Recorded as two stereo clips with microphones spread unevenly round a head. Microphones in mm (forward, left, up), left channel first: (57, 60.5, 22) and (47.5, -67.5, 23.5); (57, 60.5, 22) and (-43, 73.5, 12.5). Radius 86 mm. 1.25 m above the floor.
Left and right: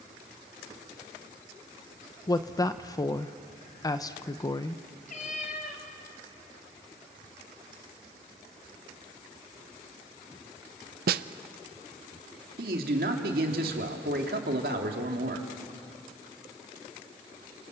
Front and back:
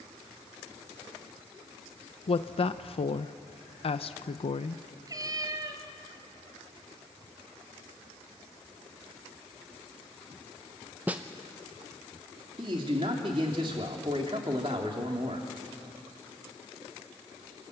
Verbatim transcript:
"What's that for?" asked Grigori. Bees do not begin to swell for a couple of hours or more.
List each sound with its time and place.
2.3 s a woman speaking: 20° left, 0.7 m
5.1 s a cat meowing: 125° left, 2.0 m
11.1 s a snare drum: 105° right, 0.5 m
12.6 s a man speaking: 125° right, 2.5 m